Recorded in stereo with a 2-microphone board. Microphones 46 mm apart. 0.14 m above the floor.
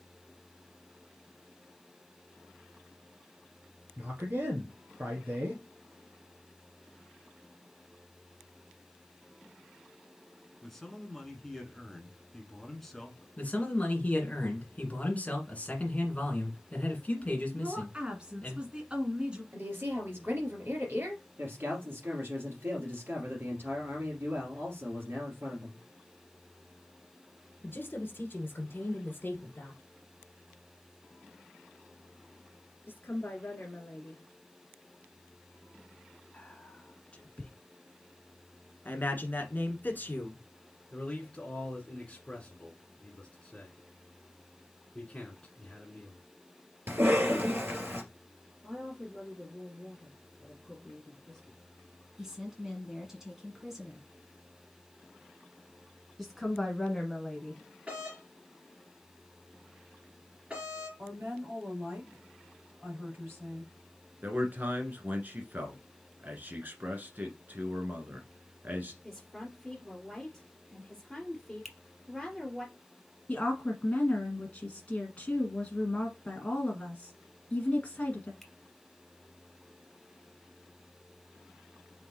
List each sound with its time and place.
4.0 s a man speaking: 50° right (ahead or behind), 1.5 m
10.6 s a man speaking: 5° left (ahead or behind), 1.4 m
13.4 s a man speaking: 30° left (ahead or behind), 1.9 m
17.6 s a woman speaking: 20° right (ahead or behind), 1.5 m
19.5 s a woman speaking: 50° right (ahead or behind), 3 m
21.4 s a man speaking: 55° right (ahead or behind), 2.5 m
27.6 s a woman speaking: 45° left (ahead or behind), 1.5 m
32.9 s a woman speaking: 50° left (ahead or behind), 1.6 m
36.3 s whispering: 25° left (ahead or behind), 1.3 m
38.9 s a man speaking: 45° left (ahead or behind), 1.4 m
40.9 s a man speaking: 20° left (ahead or behind), 1.9 m
46.9 s a cough: 55° right (ahead or behind), 2.5 m
48.6 s a woman speaking: 10° left (ahead or behind), 2.5 m
52.2 s a woman speaking: 10° right (ahead or behind), 1.6 m
56.2 s a woman speaking: 5° left (ahead or behind), 1.2 m
57.9 s a doorbell: 35° right (ahead or behind), 2.5 m
61.0 s a woman speaking: 55° right (ahead or behind), 3 m
64.2 s a man speaking: 40° right (ahead or behind), 1.5 m
69.0 s a woman speaking: centre (ahead or behind), 2.5 m
71.7 s a finger snap: centre (ahead or behind), 1.2 m
73.3 s a woman speaking: 30° left (ahead or behind), 1.3 m
78.4 s a finger snap: centre (ahead or behind), 1.4 m